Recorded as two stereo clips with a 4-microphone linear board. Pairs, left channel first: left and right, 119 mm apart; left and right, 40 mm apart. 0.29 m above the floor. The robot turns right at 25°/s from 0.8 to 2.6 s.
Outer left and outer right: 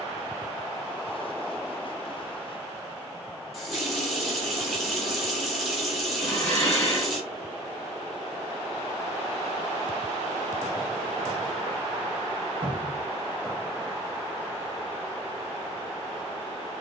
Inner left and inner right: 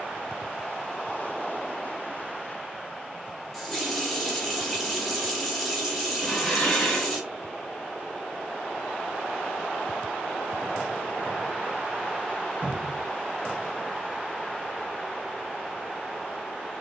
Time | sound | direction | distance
3.5 | a running tap | centre (ahead or behind) | 0.9 m
6.2 | dishes clattering | 10° left (ahead or behind) | 1.5 m
12.6 | a cupboard door | 40° right (ahead or behind) | 0.6 m